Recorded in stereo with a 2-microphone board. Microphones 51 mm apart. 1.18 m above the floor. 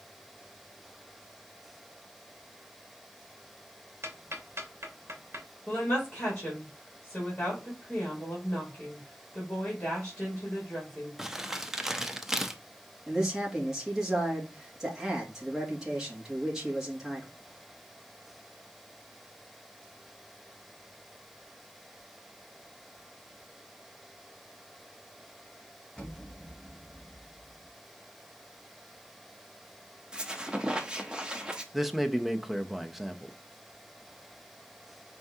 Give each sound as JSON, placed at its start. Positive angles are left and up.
{"t": 4.0, "sound": "ticking", "side_deg": -65, "distance_m": 1.0}
{"t": 5.7, "sound": "a woman speaking", "side_deg": 20, "distance_m": 2.0}
{"t": 11.2, "sound": "crumpling", "side_deg": -5, "distance_m": 0.5}
{"t": 13.1, "sound": "a man speaking", "side_deg": -10, "distance_m": 1.8}
{"t": 26.0, "sound": "an explosion", "side_deg": 20, "distance_m": 2.5}
{"t": 30.1, "sound": "a squeak", "side_deg": -15, "distance_m": 0.7}
{"t": 31.7, "sound": "a man speaking", "side_deg": -5, "distance_m": 0.6}